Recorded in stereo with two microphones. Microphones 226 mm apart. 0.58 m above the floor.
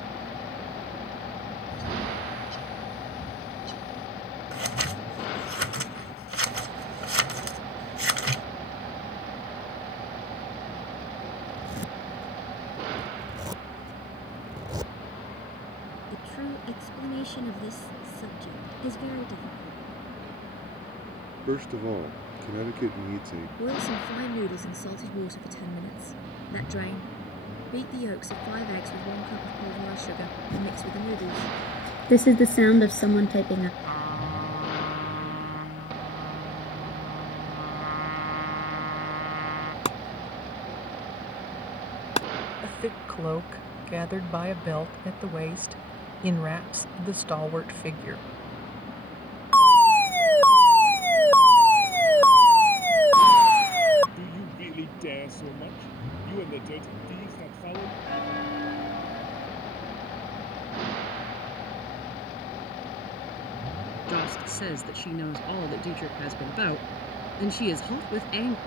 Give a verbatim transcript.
Explanation of this subject is very difficult. First of all, Connecticut needs a... Boil some fine noodles in salted water for ten minutes. Let drain. Beat the yolks of five eggs with one cup of pulverized sugar and mix with the noodles. This is the sound of someone typing up. A thick cloak, gathered by a belt at the waist, enwraps the stalwart figure. Do you really dare so much? You and the dirty thieves that follow? Dost says that she knows all that Dietrich has been about, and she is hot with anger.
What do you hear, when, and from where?
1.7 s a bird: 90° left
4.5 s scissors: 75° right (ahead or behind)
11.5 s a zipper: 50° left (ahead or behind)
13.2 s a zipper: 20° right (ahead or behind)
16.1 s a woman speaking: 75° left (ahead or behind)
21.5 s a man speaking: 40° right (ahead or behind)
23.6 s a woman speaking: 85° left
30.5 s typing on a keyboard: 60° left (ahead or behind)
33.8 s a trumpet: 80° right
39.9 s chopping: 30° left (ahead or behind)
42.6 s a woman speaking: 5° right (ahead or behind)
49.5 s a fire alarm: 10° left (ahead or behind)
54.2 s a man speaking: 40° left (ahead or behind)
58.1 s a bell: 55° right (ahead or behind)
64.1 s a woman speaking: 40° left (ahead or behind)